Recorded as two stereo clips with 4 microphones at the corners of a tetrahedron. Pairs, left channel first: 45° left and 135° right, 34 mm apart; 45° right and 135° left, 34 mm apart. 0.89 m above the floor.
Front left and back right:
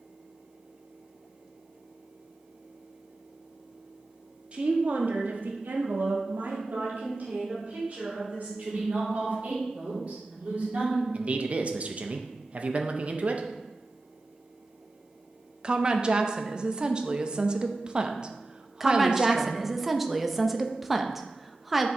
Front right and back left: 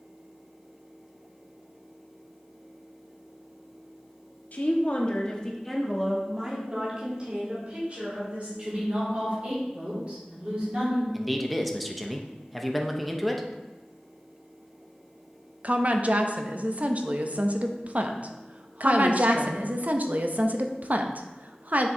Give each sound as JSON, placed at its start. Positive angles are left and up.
{"t": 4.5, "sound": "a woman speaking", "azimuth_deg": -80, "distance_m": 1.3}
{"t": 8.6, "sound": "a woman speaking", "azimuth_deg": -175, "distance_m": 3.0}
{"t": 11.1, "sound": "a man speaking", "azimuth_deg": -135, "distance_m": 0.7}
{"t": 15.6, "sound": "a woman speaking", "azimuth_deg": 170, "distance_m": 0.7}
{"t": 18.8, "sound": "a woman speaking", "azimuth_deg": 145, "distance_m": 0.6}